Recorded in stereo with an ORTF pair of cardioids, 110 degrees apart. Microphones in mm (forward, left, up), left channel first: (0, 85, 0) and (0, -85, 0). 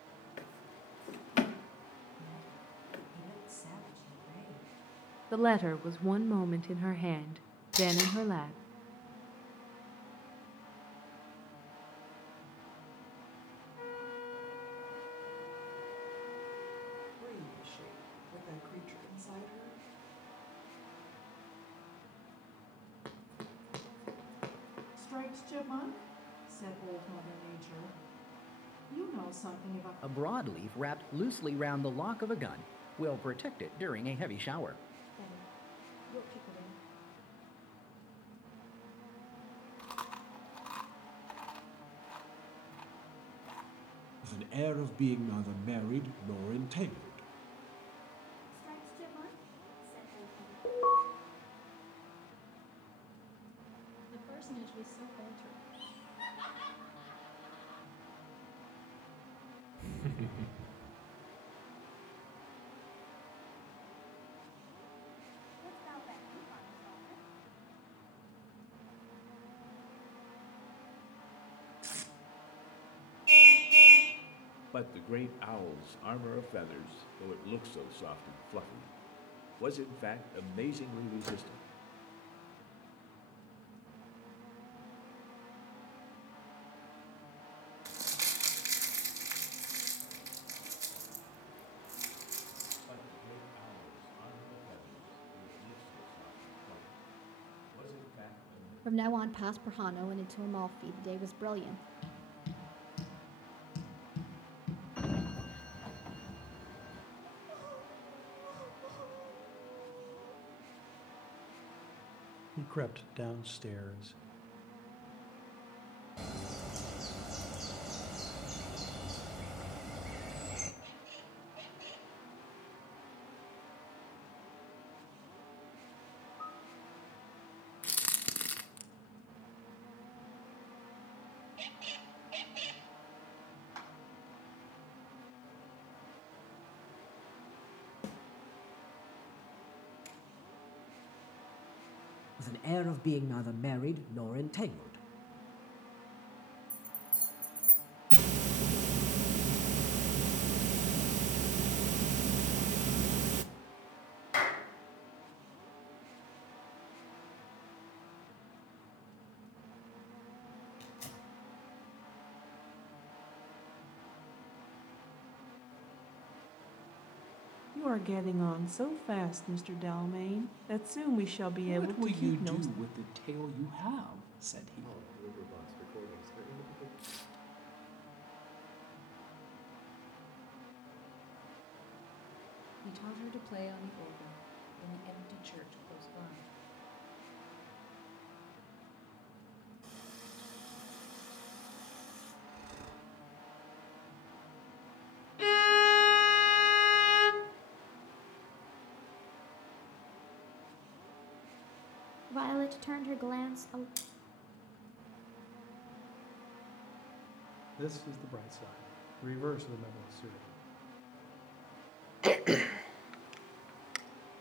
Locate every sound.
0.4 s a drawer: 45° left, 1.4 m
2.2 s a woman speaking: 15° left, 7.5 m
5.3 s a woman speaking: 10° right, 0.7 m
7.7 s tape being pulled: 70° left, 3.5 m
13.8 s a flute: 55° left, 3 m
17.2 s a woman speaking: 5° right, 4 m
23.1 s running footsteps: 10° left, 4 m
25.0 s a woman speaking: 10° left, 6.5 m
30.0 s a man speaking: 10° left, 0.7 m
35.2 s a woman speaking: 60° left, 1.7 m
39.8 s chewing: 5° left, 1.1 m
44.2 s a man speaking: 35° right, 0.9 m
48.5 s a woman speaking: 10° left, 3.5 m
50.6 s an alarm: 50° left, 3 m
54.1 s a woman speaking: 5° left, 6 m
55.7 s laughter: 45° left, 3 m
59.8 s laughter: 65° right, 1.3 m
65.6 s a woman speaking: 15° left, 7 m
71.8 s tape being pulled: 15° right, 1.2 m
73.3 s a car horn: 25° right, 3.5 m
74.7 s a man speaking: 65° left, 1.1 m
81.2 s a microwave: 15° right, 0.6 m
87.8 s crumpling: 20° right, 2 m
92.9 s a man speaking: 30° left, 6 m
98.8 s a woman speaking: 35° right, 0.6 m
102.0 s tapping: 70° left, 4.5 m
105.0 s a sliding door: 5° left, 0.6 m
107.2 s crying: 25° right, 4.5 m
112.6 s a man speaking: 5° left, 1.0 m
116.2 s a bird: straight ahead, 2.5 m
120.8 s a squeak: 15° right, 1.5 m
126.4 s a piano: 10° left, 2 m
127.8 s a crack: 10° left, 0.8 m
131.6 s a squeak: 45° right, 0.7 m
133.8 s a clap: 20° right, 5.5 m
138.0 s a snare drum: 45° left, 1.4 m
140.1 s a finger snap: 20° left, 7 m
142.4 s a man speaking: 15° left, 0.7 m
146.7 s a bell: 5° right, 0.9 m
148.1 s a hiss: 45° right, 0.9 m
154.3 s a clap: 60° left, 4 m
160.8 s tearing paper: 40° left, 4.5 m
167.8 s a woman speaking: 5° right, 1.1 m
171.7 s a woman speaking: 40° right, 1.5 m
174.8 s a man speaking: 25° right, 3 m
177.0 s tearing paper: straight ahead, 1.3 m
182.8 s a woman speaking: 60° left, 1.6 m
189.8 s a running tap: 5° left, 3.5 m
192.4 s breathing: 70° right, 1.6 m
195.4 s a violin: 50° left, 0.8 m
202.3 s a woman speaking: 20° right, 1.7 m
204.0 s scissors: 20° left, 2.5 m
207.8 s a man speaking: 20° left, 1.6 m
212.2 s throat clearing: 5° right, 0.6 m